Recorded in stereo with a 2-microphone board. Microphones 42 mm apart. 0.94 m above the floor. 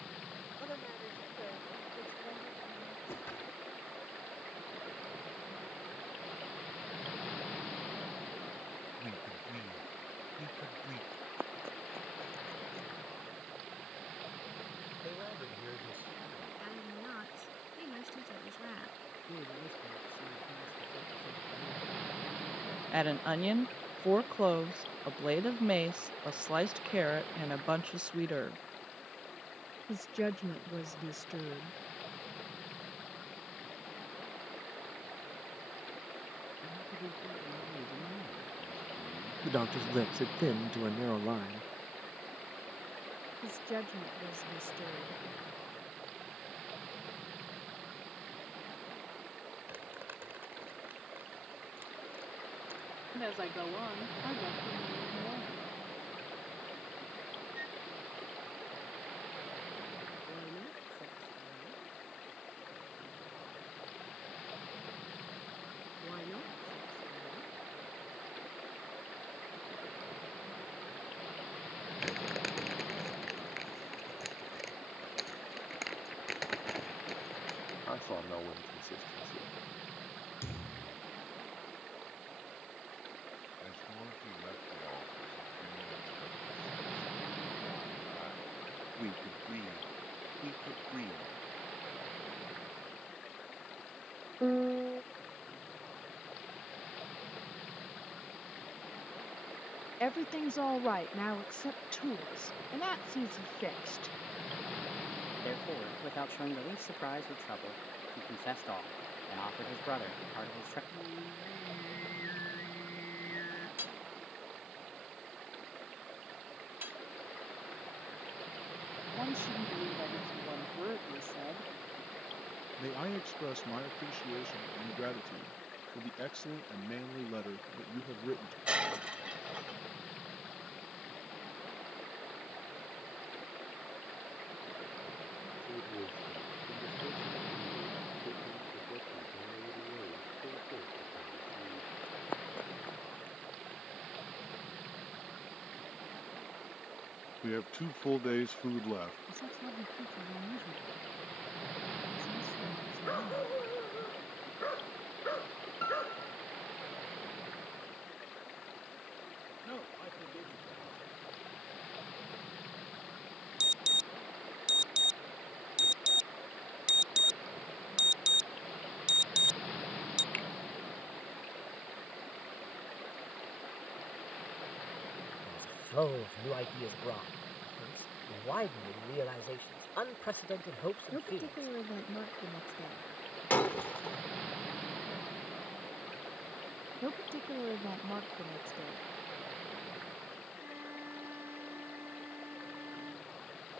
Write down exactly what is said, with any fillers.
Add an onion, four cloves, a blade of mace, a sliced carrot, and a bunch of sweet herb. His judgment was disturbed. The doctor's lips had thinned to a narrow line. His judgment was disturbed. And as I go on, I love her more and more. Why not? Said the squire. Why not? Said the squire. I saw no inconsistency. As Dorothy left the office a few minutes after six, he was walking back. We could breathe. We could breathe. Everything's all right now except tools, and that's easy fixed. Therefore, without showing the least surprise or trouble, he confessed all, and offered his brother part of his treasure. One shouldn't believe everything one heard, they said. May I express my appreciation and gratitude for the excellent and manly letter that you have written to me. Short voice steps from the space of an alley, taking abruptly down a little lane, full tilt upon the smooth. We have two full days' food left. And such lovely creatures unusual. But it's less than it is now. No, I forbid you to answer. There is a flow of new ideas abroad, methinks, widening realizations, unprecedented hopes and no fears. No particular event marked the next day. No particular event marked the next day.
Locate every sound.
0.6 s a woman speaking: 40° left (ahead or behind); by 3.0 s 55° left (ahead or behind)
3.1 s a whoosh: 70° left (ahead or behind)
9.0 s a man speaking: 15° right (ahead or behind)
11.1 s running footsteps: 75° right (ahead or behind); by 12.9 s 70° right (ahead or behind)
15.0 s a man speaking: 50° right (ahead or behind)
16.6 s a woman speaking: 10° right (ahead or behind)
19.3 s a man speaking: 60° left (ahead or behind)
22.9 s a woman speaking: 25° right (ahead or behind)
29.9 s a woman speaking: centre (ahead or behind)
36.6 s a man speaking: 75° right (ahead or behind)
39.4 s a man speaking: 20° right (ahead or behind)
43.4 s a woman speaking: 65° right (ahead or behind)
49.7 s crumpling: 60° right (ahead or behind)
53.1 s a woman speaking: 25° right (ahead or behind)
57.5 s a flute: 30° right (ahead or behind)
60.3 s a woman speaking: 80° left
66.0 s a woman speaking: 25° left (ahead or behind)
72.0 s crumpling: centre (ahead or behind)
77.9 s a man speaking: 65° left (ahead or behind)
80.4 s a thud: 85° left
83.6 s a man speaking: 25° left (ahead or behind)
89.0 s a man speaking: 50° right (ahead or behind)
94.4 s a piano: 15° right (ahead or behind)
100.0 s a woman speaking: 25° left (ahead or behind)
105.4 s a man speaking: 65° left (ahead or behind)
110.9 s singing: 85° left
113.8 s hammering: 60° right (ahead or behind)
119.2 s a woman speaking: 65° right (ahead or behind)
122.8 s a man speaking: 20° left (ahead or behind)
128.7 s breaking glass: 25° right (ahead or behind)
135.6 s a man speaking: 55° left (ahead or behind)
142.0 s running footsteps: 45° left (ahead or behind); by 143.8 s 40° left (ahead or behind)
147.4 s a man speaking: 25° left (ahead or behind)
149.3 s a woman speaking: 75° right (ahead or behind)
153.1 s a dog barking: 70° left (ahead or behind)
155.8 s a piano: 65° left (ahead or behind)
159.5 s a man speaking: 45° left (ahead or behind)
163.6 s an alarm: 25° right (ahead or behind)
170.3 s a finger snap: 40° left (ahead or behind)
175.4 s a man speaking: 50° left (ahead or behind)
181.1 s a woman speaking: 60° left (ahead or behind)
183.5 s breaking glass: 45° left (ahead or behind)
187.0 s a woman speaking: 60° right (ahead or behind)
190.5 s a violin: 70° right (ahead or behind)